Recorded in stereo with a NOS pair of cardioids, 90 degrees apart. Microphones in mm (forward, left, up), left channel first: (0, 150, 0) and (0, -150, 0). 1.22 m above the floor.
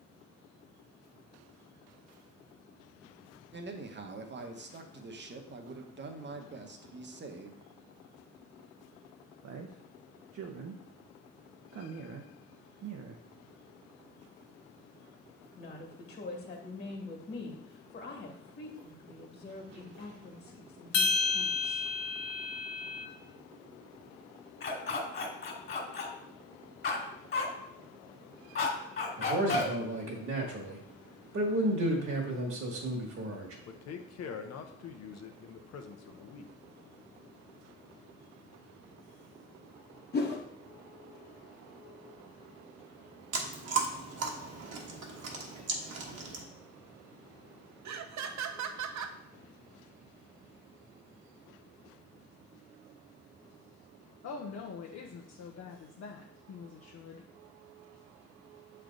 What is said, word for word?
And anyhow, if I had stuck to the ship, I would have done my best to be saved. Wife, children, come nearer, nearer. Not if the choice had remained with me, for I have frequently observed inaccuracies in these accounts. The horses don't like it naturally, but it wouldn't do to pamper them so soon before Archer. But take care not to use it in the presence of the weak. Oh no, it isn't so bad as that, he was assured.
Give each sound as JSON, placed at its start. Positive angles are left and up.
{"t": 3.5, "sound": "a man speaking", "azimuth_deg": -35, "distance_m": 1.0}
{"t": 9.4, "sound": "a man speaking", "azimuth_deg": -55, "distance_m": 0.8}
{"t": 15.6, "sound": "a woman speaking", "azimuth_deg": 35, "distance_m": 2.0}
{"t": 20.9, "sound": "a bell", "azimuth_deg": 55, "distance_m": 1.1}
{"t": 24.6, "sound": "a dog barking", "azimuth_deg": 35, "distance_m": 2.0}
{"t": 29.2, "sound": "a man speaking", "azimuth_deg": -45, "distance_m": 1.4}
{"t": 33.7, "sound": "a man speaking", "azimuth_deg": 55, "distance_m": 0.9}
{"t": 40.1, "sound": "a whoosh", "azimuth_deg": 35, "distance_m": 1.5}
{"t": 43.3, "sound": "chewing", "azimuth_deg": -55, "distance_m": 1.4}
{"t": 47.9, "sound": "laughter", "azimuth_deg": -65, "distance_m": 0.8}
{"t": 54.2, "sound": "a woman speaking", "azimuth_deg": 60, "distance_m": 0.9}